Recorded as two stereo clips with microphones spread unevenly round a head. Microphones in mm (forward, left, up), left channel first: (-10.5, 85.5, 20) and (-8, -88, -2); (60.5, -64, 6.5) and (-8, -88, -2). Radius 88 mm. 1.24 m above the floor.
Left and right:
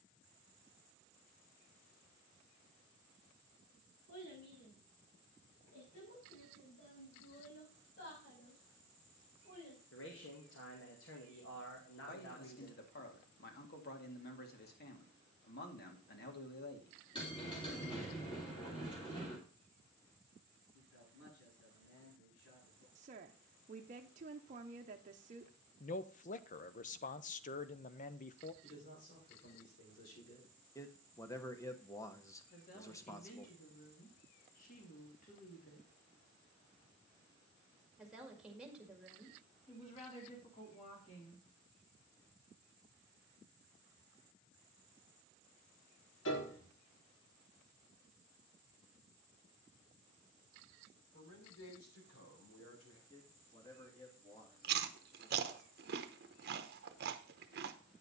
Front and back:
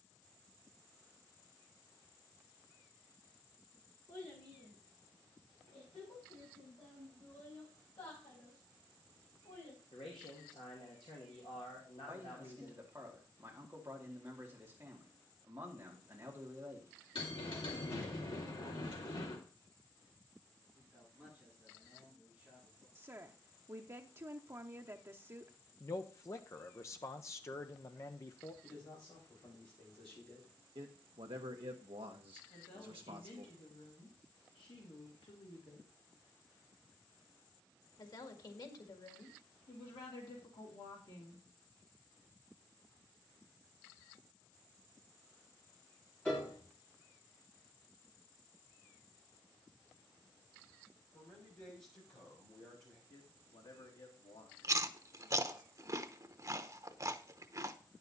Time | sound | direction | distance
4.1 | a child speaking | 80° left | 8 m
9.9 | a man speaking | 65° left | 1.9 m
12.1 | a man speaking | 125° left | 2.0 m
17.1 | a bell | 25° left | 3.5 m
20.7 | a man speaking | 110° left | 8 m
22.9 | a woman speaking | 120° right | 0.8 m
25.8 | a man speaking | 65° left | 0.6 m
28.6 | a man speaking | 70° left | 6 m
30.8 | a man speaking | 165° left | 1.1 m
32.5 | a woman speaking | 40° left | 2.5 m
38.0 | a woman speaking | 5° right | 2 m
39.7 | a woman speaking | 30° left | 3.5 m
46.2 | a piano | 100° left | 2.5 m
51.1 | a man speaking | 80° left | 4.5 m
53.1 | a man speaking | 20° left | 2.5 m
54.6 | chewing | 115° right | 0.9 m